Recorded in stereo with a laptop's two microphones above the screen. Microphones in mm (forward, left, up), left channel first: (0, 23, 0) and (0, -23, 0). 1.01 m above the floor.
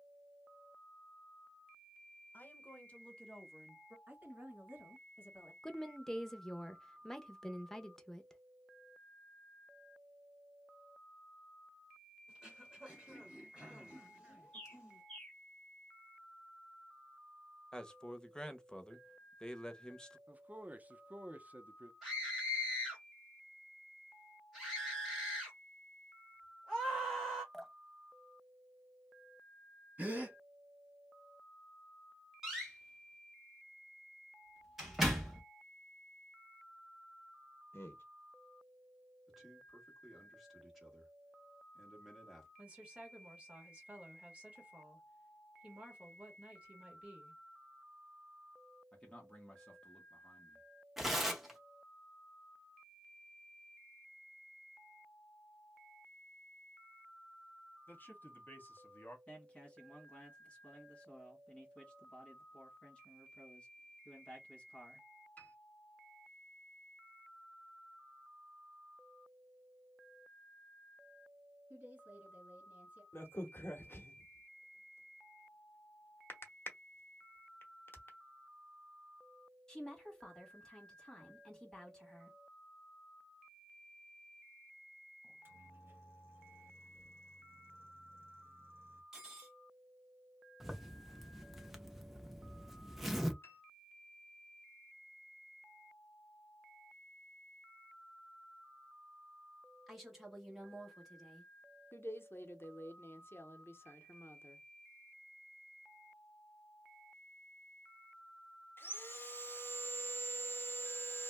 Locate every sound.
2.3 s a woman speaking: 45° left (ahead or behind), 1.0 m; by 4.0 s 15° right (ahead or behind), 0.8 m
4.1 s a woman speaking: 45° right (ahead or behind), 1.3 m
5.6 s a woman speaking: 10° left (ahead or behind), 0.5 m
12.3 s throat clearing: 15° right (ahead or behind), 1.6 m
14.5 s a bird: 15° left (ahead or behind), 1.2 m
17.7 s a man speaking: 15° left (ahead or behind), 0.6 m
20.3 s a man speaking: 35° right (ahead or behind), 0.6 m
22.0 s a scream: 5° right (ahead or behind), 1.1 m
27.5 s dripping: 10° left (ahead or behind), 0.6 m
30.0 s a gasp: 35° right (ahead or behind), 1.9 m
32.4 s a door slam: 5° right (ahead or behind), 1.2 m
37.7 s a man speaking: 55° left (ahead or behind), 0.7 m
39.3 s a man speaking: 5° right (ahead or behind), 1.3 m
42.6 s a woman speaking: 30° right (ahead or behind), 1.4 m
48.9 s a man speaking: 15° left (ahead or behind), 0.9 m
51.0 s tearing paper: 5° right (ahead or behind), 0.6 m
57.9 s a man speaking: 45° left (ahead or behind), 1.1 m
59.3 s a man speaking: 25° left (ahead or behind), 1.4 m
65.4 s a piano: 30° left (ahead or behind), 1.2 m
71.7 s a woman speaking: 35° right (ahead or behind), 1.8 m
73.1 s a crack: 50° left (ahead or behind), 0.8 m
79.7 s a woman speaking: 15° left (ahead or behind), 1.7 m
85.2 s a microwave: 55° right (ahead or behind), 1.0 m
89.1 s cutlery clinking: 10° right (ahead or behind), 1.0 m
90.6 s a zipper: 5° right (ahead or behind), 0.6 m
93.4 s a piano: 65° left (ahead or behind), 0.9 m
99.9 s a woman speaking: 5° right (ahead or behind), 1.2 m
101.9 s a woman speaking: 55° left (ahead or behind), 0.7 m
108.8 s sawing: 55° left (ahead or behind), 0.8 m